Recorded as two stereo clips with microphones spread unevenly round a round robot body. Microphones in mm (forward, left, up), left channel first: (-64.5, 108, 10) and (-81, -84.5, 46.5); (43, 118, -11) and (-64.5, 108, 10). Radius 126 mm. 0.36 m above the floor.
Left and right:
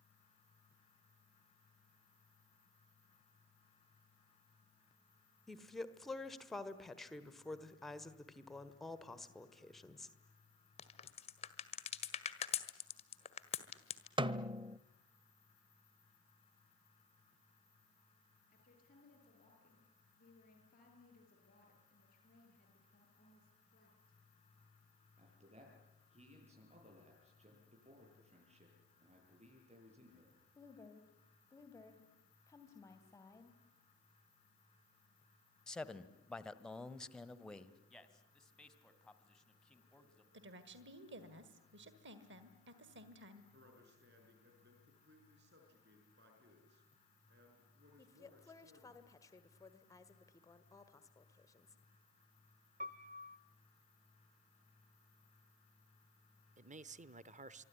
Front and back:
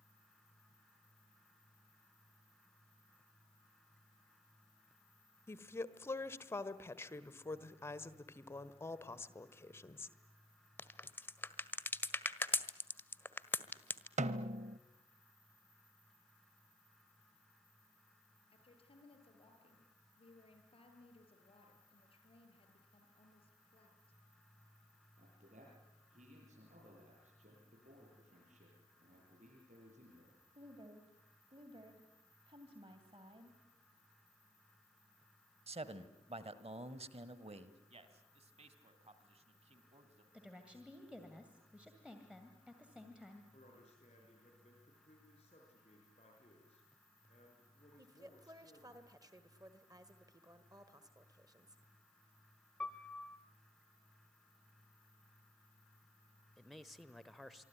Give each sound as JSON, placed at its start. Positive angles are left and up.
{"t": 5.5, "sound": "a woman speaking", "azimuth_deg": 15, "distance_m": 1.3}
{"t": 10.8, "sound": "a crack", "azimuth_deg": 60, "distance_m": 1.7}
{"t": 14.2, "sound": "a snare drum", "azimuth_deg": -165, "distance_m": 0.8}
{"t": 18.5, "sound": "a woman speaking", "azimuth_deg": 35, "distance_m": 6.5}
{"t": 25.2, "sound": "a man speaking", "azimuth_deg": -150, "distance_m": 8.5}
{"t": 30.6, "sound": "a woman speaking", "azimuth_deg": 155, "distance_m": 2.5}
{"t": 35.7, "sound": "a man speaking", "azimuth_deg": 165, "distance_m": 1.6}
{"t": 37.9, "sound": "a man speaking", "azimuth_deg": 165, "distance_m": 3.0}
{"t": 40.3, "sound": "a woman speaking", "azimuth_deg": -85, "distance_m": 1.9}
{"t": 43.5, "sound": "a man speaking", "azimuth_deg": -45, "distance_m": 6.0}
{"t": 48.0, "sound": "a woman speaking", "azimuth_deg": 135, "distance_m": 1.8}
{"t": 52.8, "sound": "a piano", "azimuth_deg": -55, "distance_m": 0.8}
{"t": 56.6, "sound": "a man speaking", "azimuth_deg": -65, "distance_m": 0.9}